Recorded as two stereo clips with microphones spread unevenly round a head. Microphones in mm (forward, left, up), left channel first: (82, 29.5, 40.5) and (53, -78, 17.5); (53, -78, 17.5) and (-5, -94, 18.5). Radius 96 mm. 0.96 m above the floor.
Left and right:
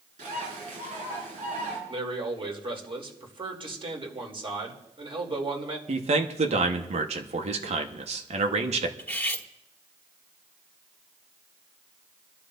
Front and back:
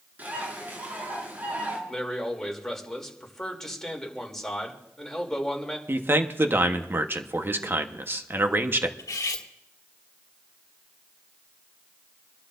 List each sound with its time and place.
0.2 s a bird: 105° right, 6.5 m
1.9 s a man speaking: 65° right, 3.5 m
5.9 s a man speaking: 115° right, 1.4 m
9.0 s cutlery clinking: straight ahead, 1.4 m